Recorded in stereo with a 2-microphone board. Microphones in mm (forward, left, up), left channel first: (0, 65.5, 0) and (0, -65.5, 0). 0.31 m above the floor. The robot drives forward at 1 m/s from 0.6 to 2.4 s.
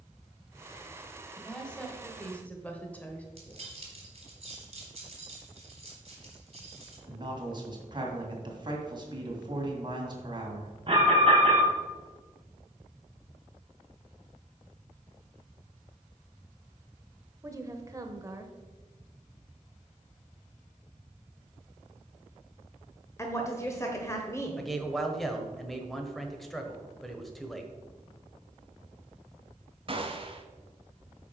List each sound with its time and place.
1.4 s a woman speaking: 5° left (ahead or behind), 1.8 m; by 3.2 s 10° left (ahead or behind), 1.1 m
3.4 s keys jangling: 45° right (ahead or behind), 3.5 m
7.1 s a man speaking: 35° right (ahead or behind), 2 m
10.9 s an alarm: 40° right (ahead or behind), 4 m
17.4 s a woman speaking: 25° right (ahead or behind), 0.9 m
23.2 s a woman speaking: 20° left (ahead or behind), 1.0 m
24.6 s a man speaking: centre (ahead or behind), 1.2 m
29.9 s a gunshot: 40° right (ahead or behind), 0.9 m